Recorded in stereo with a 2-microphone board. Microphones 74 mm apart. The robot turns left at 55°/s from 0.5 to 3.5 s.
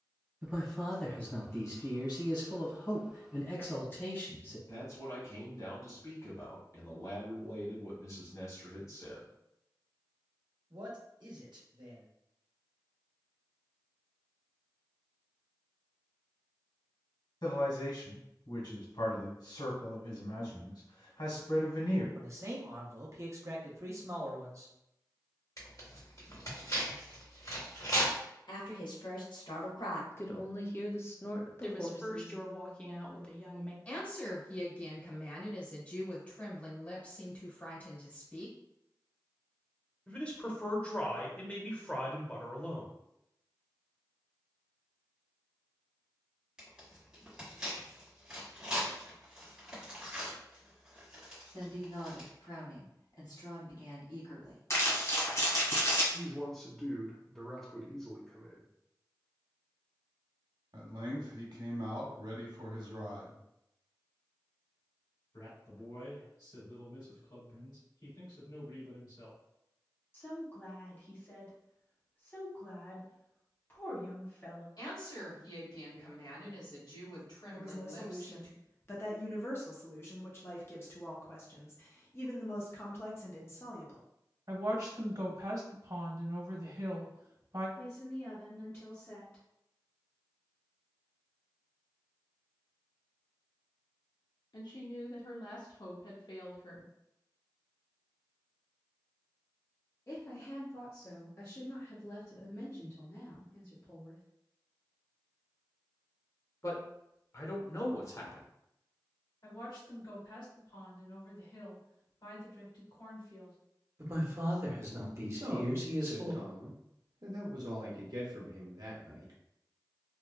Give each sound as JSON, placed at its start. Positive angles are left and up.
{"t": 0.4, "sound": "a man speaking", "azimuth_deg": -165, "distance_m": 1.2}
{"t": 4.7, "sound": "a man speaking", "side_deg": 50, "distance_m": 1.5}
{"t": 10.7, "sound": "a man speaking", "side_deg": -75, "distance_m": 0.9}
{"t": 17.4, "sound": "a man speaking", "side_deg": 70, "distance_m": 1.7}
{"t": 22.1, "sound": "a man speaking", "side_deg": -45, "distance_m": 0.6}
{"t": 25.6, "sound": "tearing paper", "side_deg": 55, "distance_m": 1.9}
{"t": 28.5, "sound": "a woman speaking", "side_deg": 85, "distance_m": 0.9}
{"t": 30.1, "sound": "a woman speaking", "side_deg": 35, "distance_m": 0.5}
{"t": 31.6, "sound": "a woman speaking", "side_deg": 15, "distance_m": 0.7}
{"t": 33.9, "sound": "a woman speaking", "side_deg": 20, "distance_m": 1.0}
{"t": 40.1, "sound": "a man speaking", "side_deg": 15, "distance_m": 0.8}
{"t": 46.6, "sound": "tearing paper", "side_deg": -10, "distance_m": 1.4}
{"t": 51.5, "sound": "a woman speaking", "side_deg": 70, "distance_m": 1.5}
{"t": 54.7, "sound": "crumpling", "side_deg": 45, "distance_m": 1.1}
{"t": 56.1, "sound": "a man speaking", "side_deg": 0, "distance_m": 0.5}
{"t": 60.7, "sound": "a man speaking", "side_deg": -75, "distance_m": 1.0}
{"t": 65.3, "sound": "a man speaking", "side_deg": 75, "distance_m": 1.7}
{"t": 70.1, "sound": "a woman speaking", "side_deg": 30, "distance_m": 1.0}
{"t": 74.8, "sound": "a woman speaking", "side_deg": 75, "distance_m": 1.5}
{"t": 77.5, "sound": "a woman speaking", "side_deg": 35, "distance_m": 0.6}
{"t": 84.5, "sound": "a woman speaking", "side_deg": -55, "distance_m": 1.2}
{"t": 87.8, "sound": "a woman speaking", "side_deg": 40, "distance_m": 0.8}
{"t": 94.5, "sound": "a woman speaking", "side_deg": 70, "distance_m": 0.6}
{"t": 100.1, "sound": "a woman speaking", "side_deg": 40, "distance_m": 0.7}
{"t": 106.6, "sound": "a man speaking", "side_deg": 45, "distance_m": 0.8}
{"t": 109.4, "sound": "a woman speaking", "side_deg": 75, "distance_m": 1.7}
{"t": 114.0, "sound": "a man speaking", "side_deg": -40, "distance_m": 0.9}
{"t": 115.3, "sound": "a man speaking", "side_deg": -65, "distance_m": 0.8}